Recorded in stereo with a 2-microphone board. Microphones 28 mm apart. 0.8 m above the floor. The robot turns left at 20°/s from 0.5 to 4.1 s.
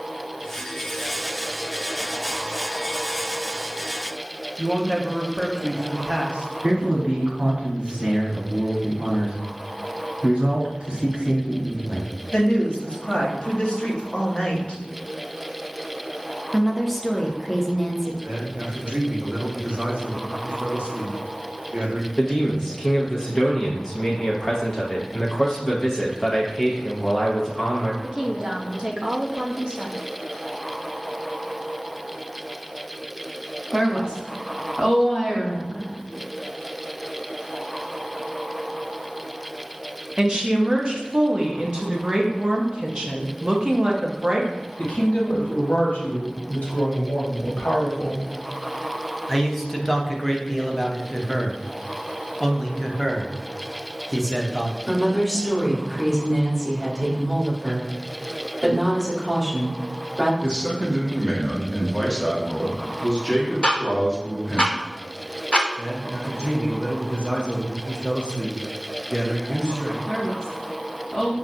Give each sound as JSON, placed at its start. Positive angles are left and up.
{"t": 4.6, "sound": "a man speaking", "side_deg": -40, "distance_m": 0.7}
{"t": 6.6, "sound": "a man speaking", "side_deg": -35, "distance_m": 1.7}
{"t": 12.3, "sound": "a woman speaking", "side_deg": 45, "distance_m": 1.0}
{"t": 16.5, "sound": "a woman speaking", "side_deg": 0, "distance_m": 0.6}
{"t": 18.2, "sound": "a man speaking", "side_deg": -50, "distance_m": 0.8}
{"t": 22.2, "sound": "a man speaking", "side_deg": 20, "distance_m": 0.9}
{"t": 28.0, "sound": "a woman speaking", "side_deg": -30, "distance_m": 0.5}
{"t": 33.7, "sound": "a woman speaking", "side_deg": -35, "distance_m": 1.6}
{"t": 40.2, "sound": "a woman speaking", "side_deg": -35, "distance_m": 0.6}
{"t": 44.8, "sound": "a woman speaking", "side_deg": 70, "distance_m": 1.2}
{"t": 49.3, "sound": "a man speaking", "side_deg": 5, "distance_m": 0.6}
{"t": 54.9, "sound": "a woman speaking", "side_deg": -10, "distance_m": 1.7}
{"t": 60.4, "sound": "a man speaking", "side_deg": 30, "distance_m": 1.0}
{"t": 63.6, "sound": "ticking", "side_deg": 45, "distance_m": 0.5}
{"t": 65.8, "sound": "a man speaking", "side_deg": 40, "distance_m": 0.7}
{"t": 70.1, "sound": "a woman speaking", "side_deg": 25, "distance_m": 0.8}